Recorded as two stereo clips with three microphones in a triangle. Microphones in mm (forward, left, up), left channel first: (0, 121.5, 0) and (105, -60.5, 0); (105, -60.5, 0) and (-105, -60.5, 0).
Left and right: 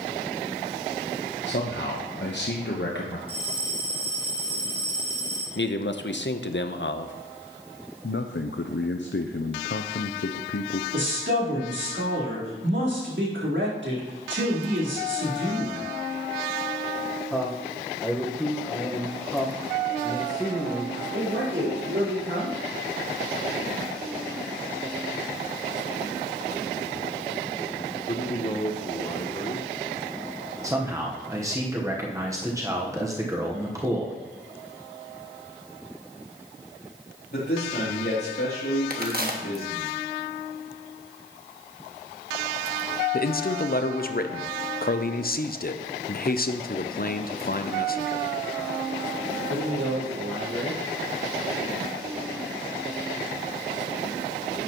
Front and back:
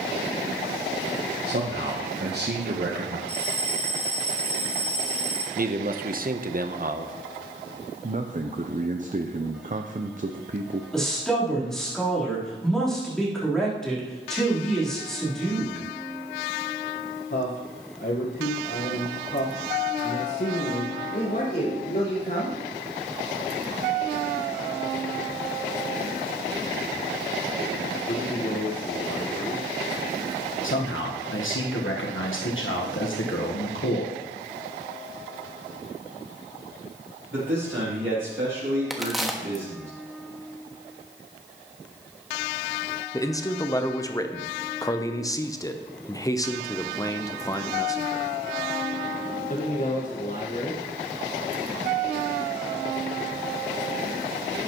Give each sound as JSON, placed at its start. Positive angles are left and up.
{"t": 1.5, "sound": "a man speaking", "azimuth_deg": 150, "distance_m": 1.0}
{"t": 3.3, "sound": "a bell", "azimuth_deg": -10, "distance_m": 3.0}
{"t": 5.5, "sound": "a man speaking", "azimuth_deg": 140, "distance_m": 0.7}
{"t": 8.0, "sound": "a man speaking", "azimuth_deg": 135, "distance_m": 0.6}
{"t": 10.9, "sound": "a man speaking", "azimuth_deg": -90, "distance_m": 3.5}
{"t": 17.3, "sound": "a man speaking", "azimuth_deg": 30, "distance_m": 1.3}
{"t": 21.1, "sound": "a man speaking", "azimuth_deg": -45, "distance_m": 5.5}
{"t": 28.1, "sound": "a man speaking", "azimuth_deg": 55, "distance_m": 1.0}
{"t": 30.6, "sound": "a man speaking", "azimuth_deg": 15, "distance_m": 1.2}
{"t": 37.3, "sound": "a man speaking", "azimuth_deg": 160, "distance_m": 3.0}
{"t": 38.9, "sound": "a crack", "azimuth_deg": -90, "distance_m": 1.2}
{"t": 43.1, "sound": "a man speaking", "azimuth_deg": 70, "distance_m": 0.6}
{"t": 49.5, "sound": "a man speaking", "azimuth_deg": -55, "distance_m": 1.5}